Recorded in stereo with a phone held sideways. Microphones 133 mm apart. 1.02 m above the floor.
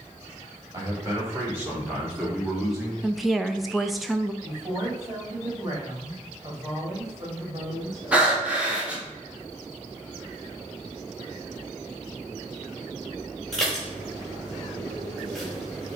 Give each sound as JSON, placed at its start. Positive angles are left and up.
{"t": 0.7, "sound": "a man speaking", "side_deg": -25, "distance_m": 3.0}
{"t": 3.0, "sound": "a woman speaking", "side_deg": 0, "distance_m": 0.6}
{"t": 4.4, "sound": "a woman speaking", "side_deg": -25, "distance_m": 2.5}
{"t": 8.1, "sound": "breathing", "side_deg": -10, "distance_m": 1.8}
{"t": 13.5, "sound": "dishes clattering", "side_deg": 0, "distance_m": 3.0}